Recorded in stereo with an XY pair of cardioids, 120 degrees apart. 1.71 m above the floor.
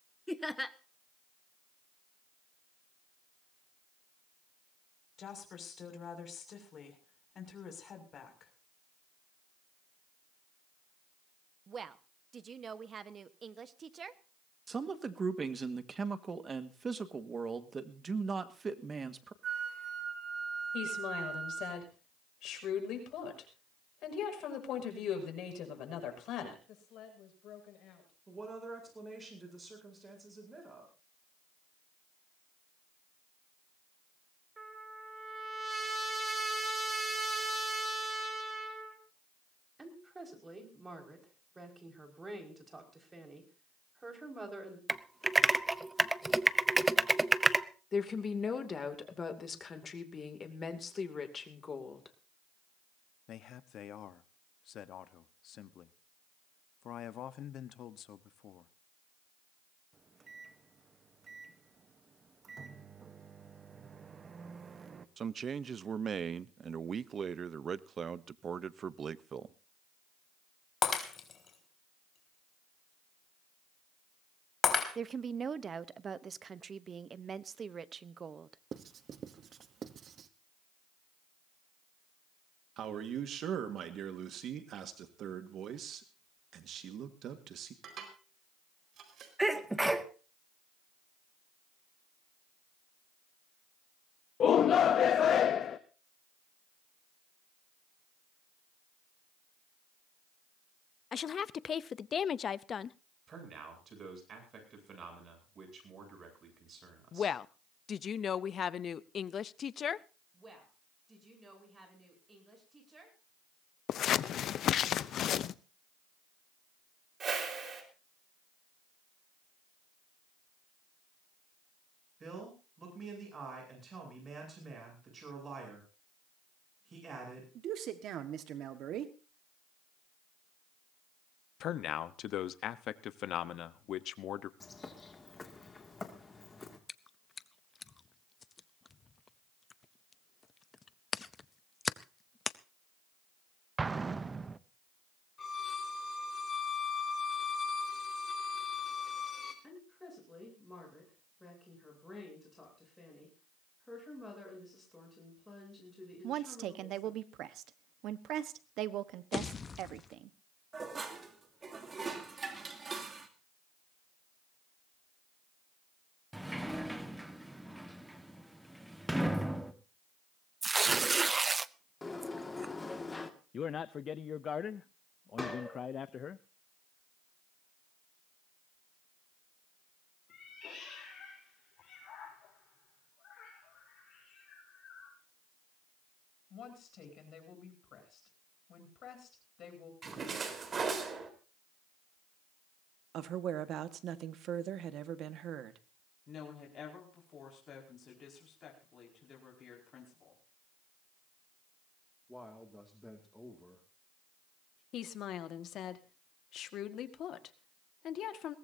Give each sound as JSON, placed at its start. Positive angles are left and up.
{"t": 0.3, "sound": "laughter", "azimuth_deg": 5, "distance_m": 1.2}
{"t": 5.2, "sound": "a woman speaking", "azimuth_deg": 45, "distance_m": 6.5}
{"t": 11.7, "sound": "a woman speaking", "azimuth_deg": -35, "distance_m": 1.2}
{"t": 14.7, "sound": "a man speaking", "azimuth_deg": -30, "distance_m": 1.7}
{"t": 19.4, "sound": "a flute", "azimuth_deg": -50, "distance_m": 4.0}
{"t": 20.7, "sound": "a woman speaking", "azimuth_deg": 70, "distance_m": 6.5}
{"t": 26.7, "sound": "a woman speaking", "azimuth_deg": 70, "distance_m": 7.0}
{"t": 28.3, "sound": "a woman speaking", "azimuth_deg": -20, "distance_m": 8.5}
{"t": 34.6, "sound": "a trumpet", "azimuth_deg": -15, "distance_m": 5.0}
{"t": 39.8, "sound": "a woman speaking", "azimuth_deg": -15, "distance_m": 5.5}
{"t": 44.9, "sound": "typing on a keyboard", "azimuth_deg": -10, "distance_m": 0.7}
{"t": 47.9, "sound": "a woman speaking", "azimuth_deg": 35, "distance_m": 2.5}
{"t": 53.3, "sound": "a man speaking", "azimuth_deg": 60, "distance_m": 1.1}
{"t": 59.9, "sound": "a microwave", "azimuth_deg": -30, "distance_m": 1.1}
{"t": 65.2, "sound": "a man speaking", "azimuth_deg": -40, "distance_m": 0.7}
{"t": 70.8, "sound": "breaking glass", "azimuth_deg": 45, "distance_m": 4.0}
{"t": 75.0, "sound": "a woman speaking", "azimuth_deg": -35, "distance_m": 0.9}
{"t": 78.7, "sound": "writing", "azimuth_deg": -45, "distance_m": 1.0}
{"t": 82.8, "sound": "a man speaking", "azimuth_deg": -60, "distance_m": 1.7}
{"t": 87.8, "sound": "dishes clattering", "azimuth_deg": -55, "distance_m": 4.5}
{"t": 89.4, "sound": "a sneeze", "azimuth_deg": -10, "distance_m": 1.9}
{"t": 94.4, "sound": "a shout", "azimuth_deg": 50, "distance_m": 0.7}
{"t": 101.1, "sound": "a woman speaking", "azimuth_deg": 40, "distance_m": 0.6}
{"t": 103.3, "sound": "a man speaking", "azimuth_deg": -40, "distance_m": 9.0}
{"t": 107.1, "sound": "a woman speaking", "azimuth_deg": 45, "distance_m": 0.6}
{"t": 110.3, "sound": "a woman speaking", "azimuth_deg": -20, "distance_m": 9.5}
{"t": 113.9, "sound": "scissors", "azimuth_deg": 60, "distance_m": 0.7}
{"t": 117.2, "sound": "a whoosh", "azimuth_deg": -35, "distance_m": 4.5}
{"t": 122.2, "sound": "a man speaking", "azimuth_deg": -30, "distance_m": 9.5}
{"t": 127.5, "sound": "a man speaking", "azimuth_deg": -65, "distance_m": 1.6}
{"t": 131.6, "sound": "a man speaking", "azimuth_deg": 65, "distance_m": 1.0}
{"t": 134.6, "sound": "a bird", "azimuth_deg": 25, "distance_m": 2.5}
{"t": 136.9, "sound": "chewing", "azimuth_deg": 30, "distance_m": 0.6}
{"t": 143.8, "sound": "an explosion", "azimuth_deg": -25, "distance_m": 0.7}
{"t": 145.4, "sound": "a violin", "azimuth_deg": 30, "distance_m": 4.0}
{"t": 149.6, "sound": "a woman speaking", "azimuth_deg": 10, "distance_m": 9.0}
{"t": 156.2, "sound": "a woman speaking", "azimuth_deg": -70, "distance_m": 1.2}
{"t": 159.3, "sound": "a pop", "azimuth_deg": 30, "distance_m": 1.0}
{"t": 160.7, "sound": "dishes clattering", "azimuth_deg": -30, "distance_m": 2.5}
{"t": 166.3, "sound": "a sliding door", "azimuth_deg": -5, "distance_m": 1.5}
{"t": 170.6, "sound": "tearing paper", "azimuth_deg": -20, "distance_m": 0.5}
{"t": 172.0, "sound": "a sliding door", "azimuth_deg": 20, "distance_m": 2.0}
{"t": 173.5, "sound": "a man speaking", "azimuth_deg": 45, "distance_m": 0.6}
{"t": 175.4, "sound": "a gunshot", "azimuth_deg": 10, "distance_m": 5.0}
{"t": 180.3, "sound": "a cat meowing", "azimuth_deg": 55, "distance_m": 7.0}
{"t": 186.5, "sound": "a woman speaking", "azimuth_deg": 55, "distance_m": 9.5}
{"t": 190.0, "sound": "a splash", "azimuth_deg": -35, "distance_m": 3.5}
{"t": 193.1, "sound": "a woman speaking", "azimuth_deg": -65, "distance_m": 1.6}
{"t": 196.3, "sound": "a woman speaking", "azimuth_deg": 45, "distance_m": 5.5}
{"t": 202.3, "sound": "a man speaking", "azimuth_deg": 5, "distance_m": 2.0}
{"t": 204.9, "sound": "a woman speaking", "azimuth_deg": 65, "distance_m": 1.8}